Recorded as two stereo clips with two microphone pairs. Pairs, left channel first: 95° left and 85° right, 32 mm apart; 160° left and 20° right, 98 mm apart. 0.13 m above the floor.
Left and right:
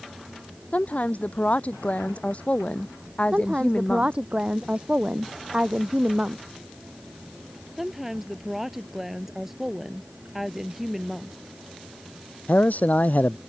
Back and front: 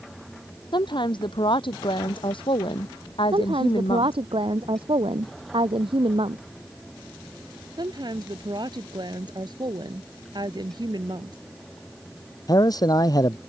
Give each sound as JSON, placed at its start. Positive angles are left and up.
{"t": 0.7, "sound": "a woman speaking", "azimuth_deg": 130}
{"t": 3.3, "sound": "a woman speaking", "azimuth_deg": -30}
{"t": 7.8, "sound": "a woman speaking", "azimuth_deg": -5}
{"t": 12.5, "sound": "a man speaking", "azimuth_deg": 115}